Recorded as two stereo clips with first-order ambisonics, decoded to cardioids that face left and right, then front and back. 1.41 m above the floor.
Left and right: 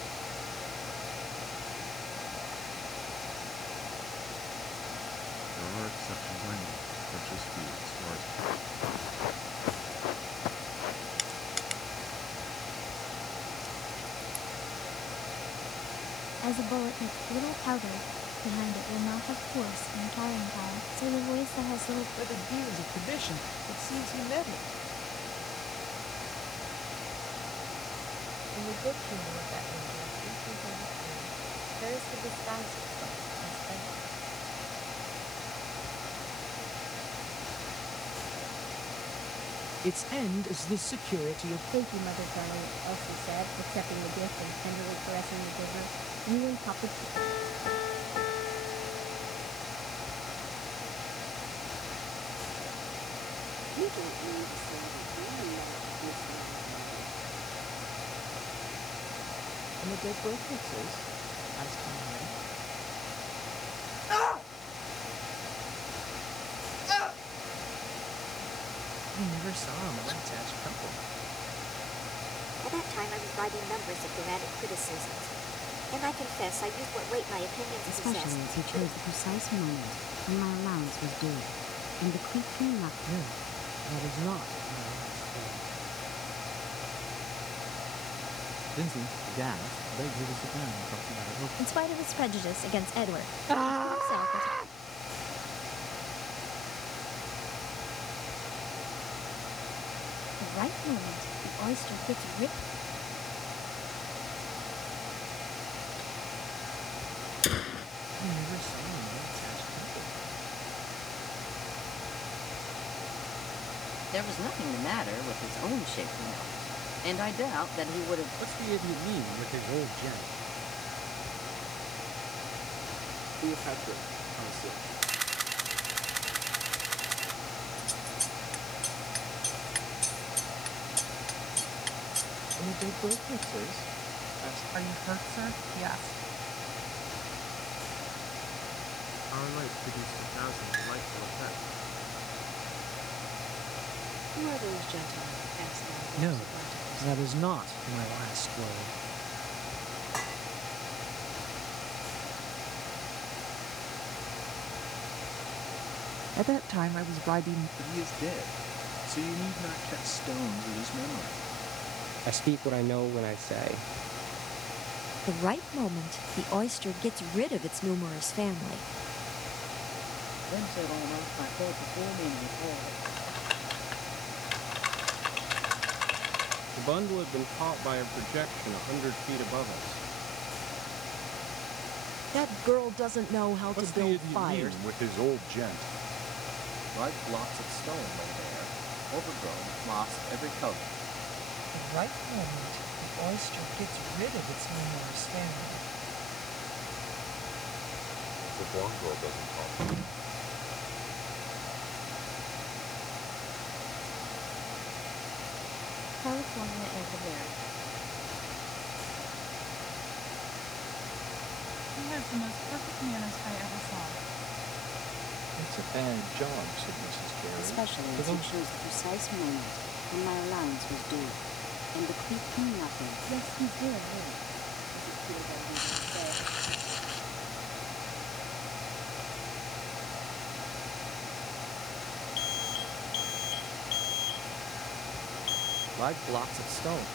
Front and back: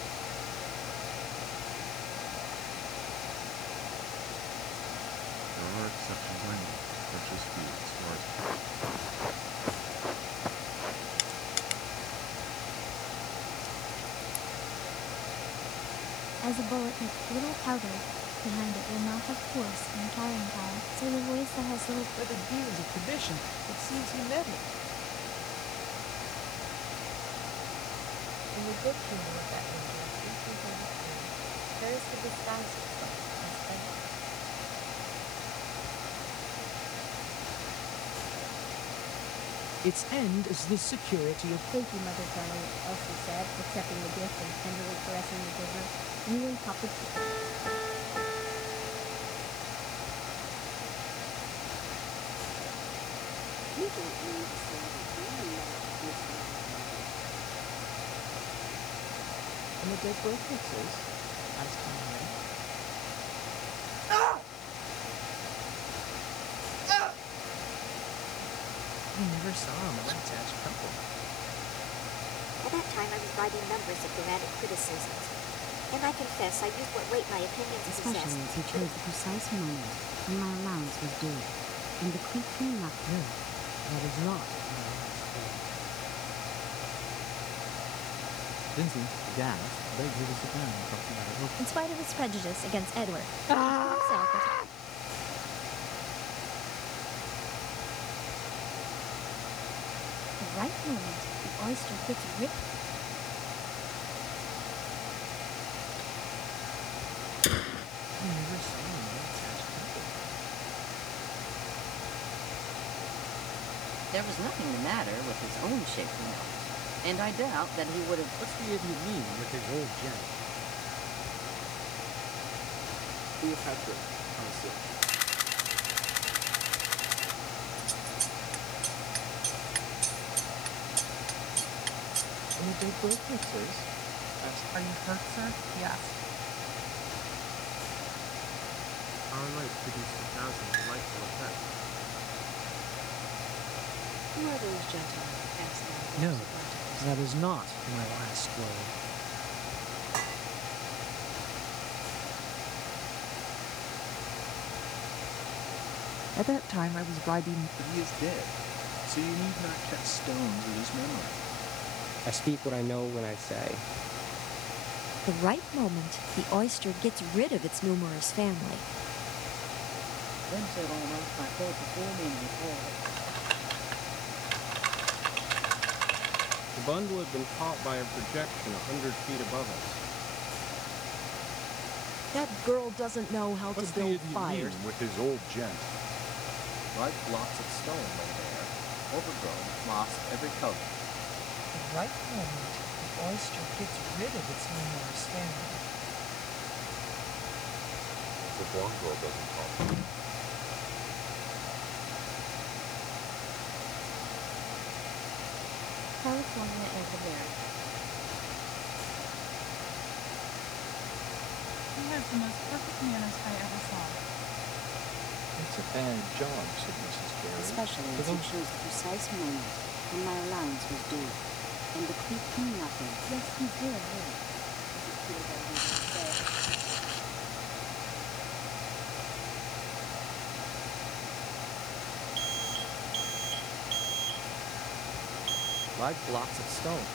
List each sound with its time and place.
5.5 s a man speaking: 170° left
8.4 s running footsteps: 75° left; by 11.0 s 90° left
11.2 s crushing: 10° left
16.4 s a woman speaking: 60° left
22.2 s a man speaking: 45° left
28.6 s a woman speaking: 165° right
39.8 s a man speaking: straight ahead
41.7 s a woman speaking: 90° right
47.1 s a piano: 95° left
53.7 s a woman speaking: 90° right
59.8 s a woman speaking: 15° left
64.1 s a shout: 160° left
69.1 s a man speaking: 20° right
72.6 s a woman speaking: 5° right
77.9 s a woman speaking: 95° left
83.1 s a man speaking: 25° right
88.8 s a man speaking: 5° right
91.6 s a woman speaking: 95° left
93.5 s a scream: 10° right
100.4 s a woman speaking: 90° left
102.6 s a door slam: 30° left
108.2 s a man speaking: 135° right
114.1 s a woman speaking: 145° left
118.4 s a man speaking: 110° right
123.4 s a man speaking: 140° right
125.0 s a camera shutter: 10° right
127.8 s scissors: straight behind
132.6 s a woman speaking: 170° right
134.7 s a woman speaking: 140° right
139.3 s a man speaking: 100° left
140.7 s a clink: 165° right
144.4 s a woman speaking: 145° right
146.2 s a man speaking: 135° right
150.1 s dishes clattering: straight behind
156.4 s a woman speaking: 60° right
157.8 s a man speaking: 15° left
162.3 s a man speaking: 90° right
165.3 s a woman speaking: 15° left
170.5 s a man speaking: 110° left
173.1 s typing on a keyboard: 150° left
176.8 s a man speaking: 70° right
182.3 s a woman speaking: 95° right
183.8 s a man speaking: 105° right
186.9 s a man speaking: 35° right
191.7 s a woman speaking: 95° right
198.5 s a man speaking: 130° left
199.8 s an explosion: 20° right
206.2 s a woman speaking: 165° left
212.0 s a woman speaking: straight ahead
215.6 s a man speaking: 130° right
217.6 s a woman speaking: 95° left
223.3 s a woman speaking: 80° right
225.7 s crumpling: 25° left
232.4 s an alarm: 130° left
236.0 s a man speaking: 120° right